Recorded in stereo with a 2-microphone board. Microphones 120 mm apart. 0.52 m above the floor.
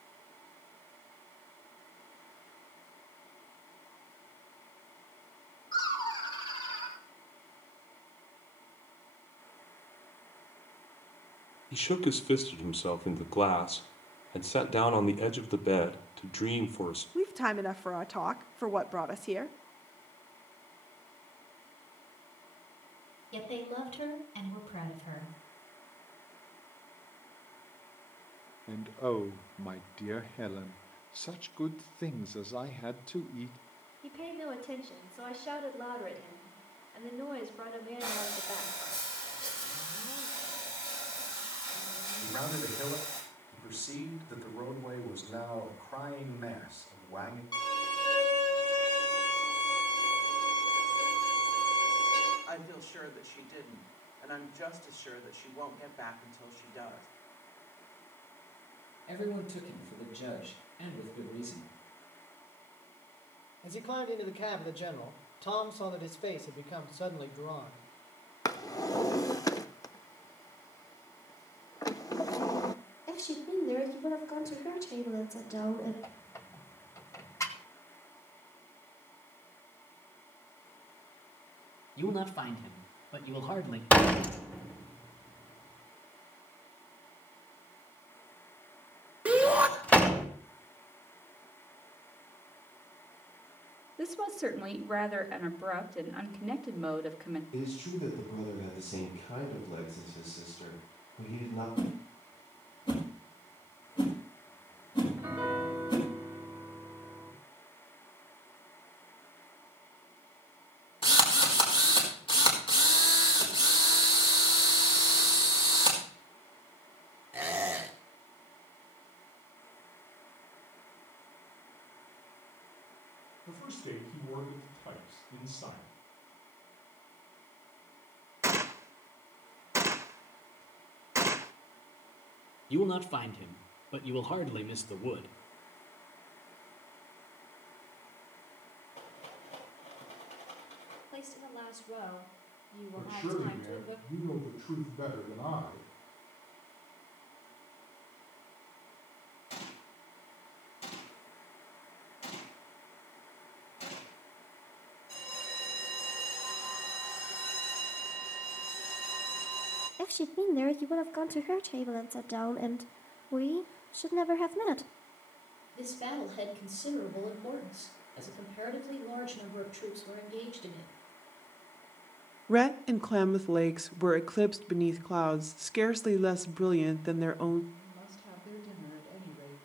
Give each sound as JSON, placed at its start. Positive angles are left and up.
{"t": 5.7, "sound": "laughter", "side_deg": 35, "distance_m": 3.5}
{"t": 11.7, "sound": "a man speaking", "side_deg": 55, "distance_m": 1.2}
{"t": 17.1, "sound": "a woman speaking", "side_deg": 0, "distance_m": 0.6}
{"t": 23.3, "sound": "a woman speaking", "side_deg": 70, "distance_m": 5.5}
{"t": 28.7, "sound": "a man speaking", "side_deg": 10, "distance_m": 0.7}
{"t": 34.0, "sound": "a woman speaking", "side_deg": 10, "distance_m": 5.5}
{"t": 38.0, "sound": "breathing", "side_deg": 45, "distance_m": 8.5}
{"t": 42.2, "sound": "a man speaking", "side_deg": 20, "distance_m": 7.5}
{"t": 47.5, "sound": "a violin", "side_deg": 40, "distance_m": 5.5}
{"t": 52.5, "sound": "a woman speaking", "side_deg": 30, "distance_m": 3.5}
{"t": 59.1, "sound": "a man speaking", "side_deg": 80, "distance_m": 9.0}
{"t": 63.6, "sound": "a man speaking", "side_deg": 50, "distance_m": 2.0}
{"t": 68.5, "sound": "a drawer", "side_deg": 30, "distance_m": 0.6}
{"t": 73.1, "sound": "a woman speaking", "side_deg": 30, "distance_m": 3.5}
{"t": 76.0, "sound": "a squeak", "side_deg": 25, "distance_m": 1.3}
{"t": 82.0, "sound": "a man speaking", "side_deg": 30, "distance_m": 2.5}
{"t": 83.9, "sound": "a door slam", "side_deg": 10, "distance_m": 3.0}
{"t": 89.2, "sound": "a shout", "side_deg": -10, "distance_m": 2.5}
{"t": 94.0, "sound": "a woman speaking", "side_deg": -5, "distance_m": 1.9}
{"t": 97.5, "sound": "a man speaking", "side_deg": 70, "distance_m": 3.5}
{"t": 101.8, "sound": "a whoosh", "side_deg": 40, "distance_m": 5.0}
{"t": 105.0, "sound": "a piano", "side_deg": -15, "distance_m": 5.0}
{"t": 111.0, "sound": "a drill", "side_deg": 45, "distance_m": 4.5}
{"t": 117.3, "sound": "a squeak", "side_deg": -15, "distance_m": 2.5}
{"t": 123.5, "sound": "a man speaking", "side_deg": 60, "distance_m": 7.0}
{"t": 128.4, "sound": "a gunshot", "side_deg": -20, "distance_m": 0.6}
{"t": 132.7, "sound": "a man speaking", "side_deg": 60, "distance_m": 1.2}
{"t": 139.0, "sound": "a rattle", "side_deg": 75, "distance_m": 5.0}
{"t": 141.1, "sound": "a woman speaking", "side_deg": 75, "distance_m": 3.0}
{"t": 143.0, "sound": "a man speaking", "side_deg": 50, "distance_m": 4.0}
{"t": 149.5, "sound": "a gunshot", "side_deg": 55, "distance_m": 2.5}
{"t": 155.1, "sound": "a bell", "side_deg": 25, "distance_m": 2.5}
{"t": 160.0, "sound": "a woman speaking", "side_deg": 15, "distance_m": 0.6}
{"t": 165.8, "sound": "a woman speaking", "side_deg": 80, "distance_m": 6.5}
{"t": 172.5, "sound": "a woman speaking", "side_deg": 0, "distance_m": 0.6}
{"t": 177.7, "sound": "a woman speaking", "side_deg": 40, "distance_m": 5.5}